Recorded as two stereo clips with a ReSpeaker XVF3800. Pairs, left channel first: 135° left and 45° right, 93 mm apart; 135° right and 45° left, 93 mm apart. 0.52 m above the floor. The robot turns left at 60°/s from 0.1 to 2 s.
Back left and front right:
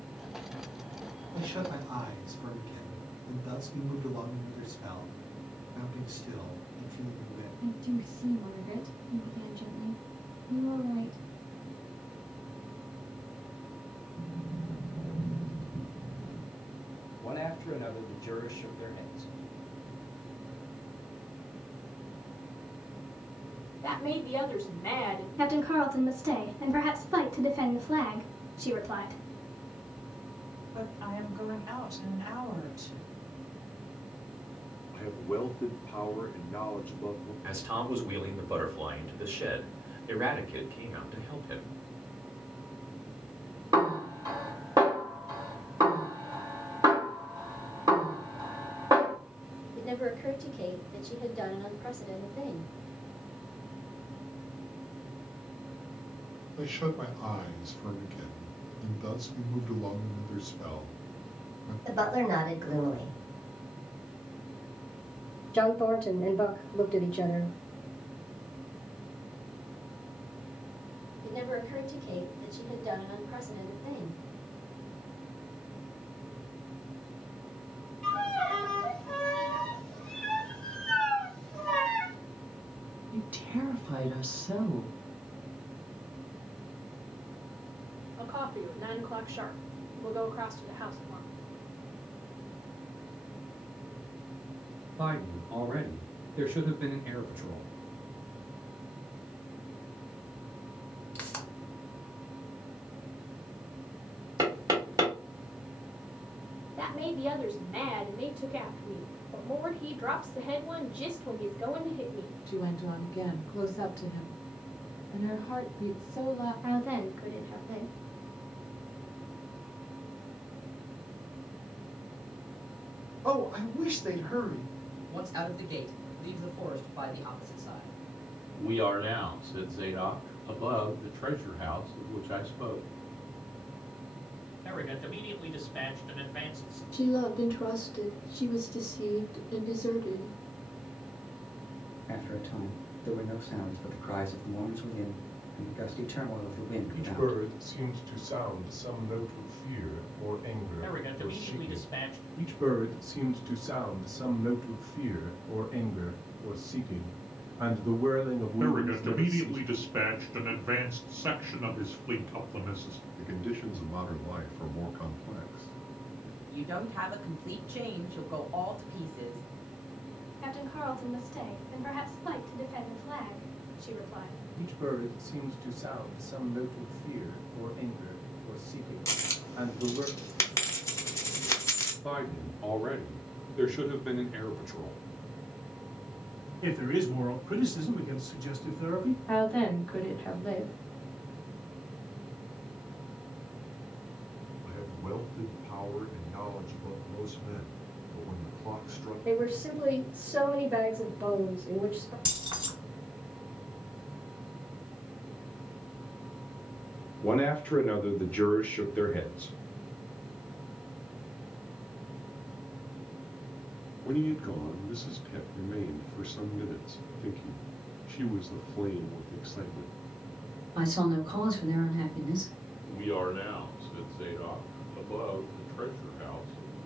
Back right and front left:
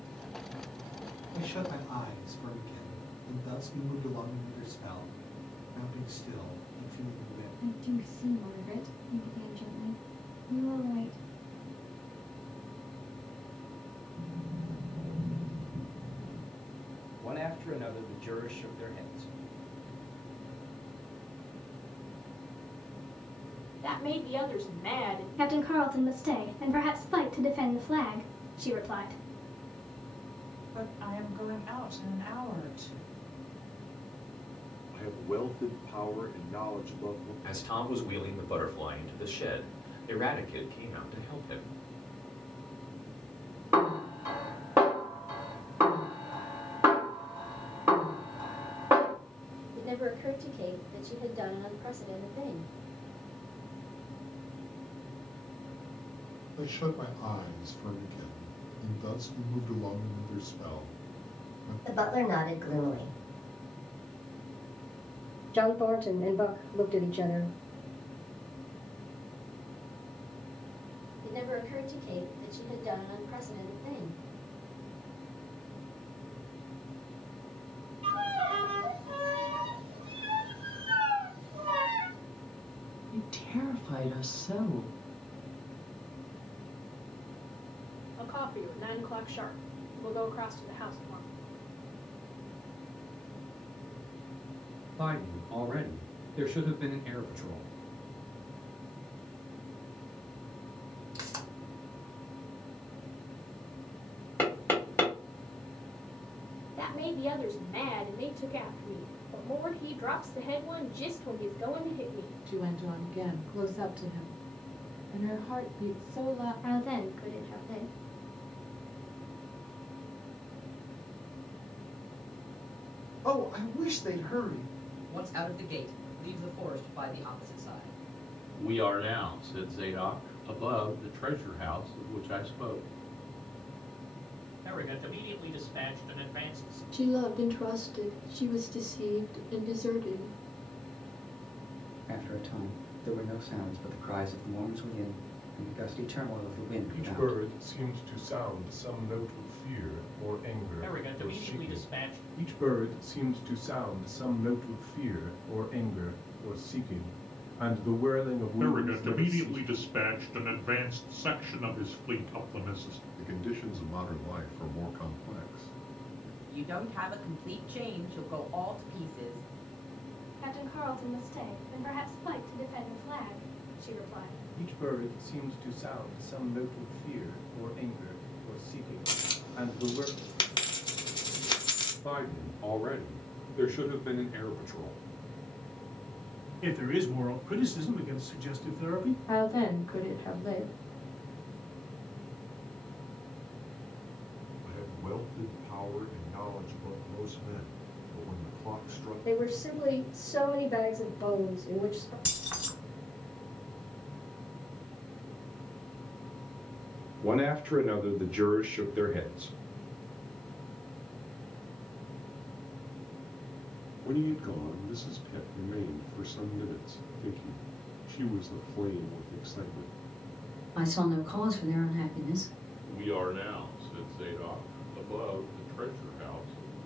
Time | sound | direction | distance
1.3 | a man speaking | 65° right | 1.2 m
7.6 | a woman speaking | 40° right | 1.3 m
14.2 | a sliding door | 60° left | 1.2 m
17.2 | a man speaking | 150° left | 1.0 m
23.8 | a woman speaking | 165° left | 1.4 m
25.4 | a woman speaking | 25° right | 1.3 m
30.7 | a woman speaking | 20° right | 1.7 m
34.9 | a man speaking | 170° right | 0.7 m
37.4 | a man speaking | 100° right | 1.1 m
43.7 | a snare drum | 10° right | 1.5 m
49.8 | a woman speaking | 55° left | 0.8 m
56.6 | a man speaking | 135° right | 0.9 m
61.9 | a woman speaking | 85° right | 1.5 m
65.5 | a woman speaking | 170° right | 0.8 m
71.2 | a woman speaking | 15° right | 1.7 m
78.0 | a violin | 50° left | 0.5 m
83.1 | a woman speaking | 70° right | 0.8 m
88.2 | a woman speaking | 90° right | 1.0 m
95.0 | a man speaking | 25° right | 0.9 m
101.2 | a pop | 70° left | 0.8 m
104.4 | knocking | 70° right | 1.2 m
106.8 | a woman speaking | 110° right | 1.4 m
112.5 | a woman speaking | 115° left | 1.0 m
116.6 | a woman speaking | 70° right | 0.7 m
123.2 | a man speaking | 95° right | 1.3 m
125.1 | a man speaking | 15° right | 1.5 m
128.6 | a man speaking | 35° right | 1.2 m
134.6 | a man speaking | 50° left | 1.6 m
136.9 | a woman speaking | 155° left | 0.8 m
142.1 | a man speaking | 105° left | 1.1 m
146.9 | a man speaking | 20° right | 1.4 m
150.8 | a man speaking | 165° left | 1.1 m
152.4 | a man speaking | 45° right | 1.6 m
158.6 | a man speaking | 5° right | 0.9 m
163.2 | a man speaking | 75° right | 0.8 m
166.4 | a woman speaking | 10° right | 0.8 m
170.4 | a woman speaking | 145° right | 1.2 m
174.6 | a man speaking | 65° right | 0.9 m
179.1 | a dropped coin | 170° right | 0.5 m
182.0 | a man speaking | 125° right | 0.7 m
186.6 | a man speaking | 35° right | 1.5 m
189.3 | a woman speaking | 155° right | 1.1 m
194.7 | a man speaking | 15° right | 1.8 m
199.2 | a woman speaking | 105° right | 1.1 m
202.2 | keys jangling | 25° right | 1.4 m
207.2 | a man speaking | 95° left | 0.7 m
214.0 | a man speaking | 150° right | 0.9 m
220.8 | a woman speaking | 30° right | 1.4 m
222.9 | a man speaking | 110° left | 0.7 m